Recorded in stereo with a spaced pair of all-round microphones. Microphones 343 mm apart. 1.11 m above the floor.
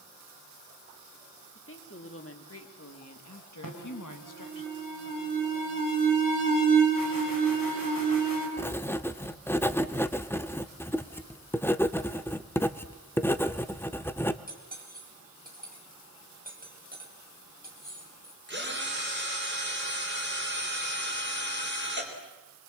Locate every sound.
1.6 s a woman speaking: 35° left (ahead or behind), 3 m; by 4.6 s 70° left (ahead or behind), 1.5 m
3.6 s an alarm: 70° left (ahead or behind), 4 m
8.6 s writing: 5° left (ahead or behind), 0.7 m
14.5 s cutlery clinking: 25° right (ahead or behind), 4 m
18.5 s a drill: 30° right (ahead or behind), 4 m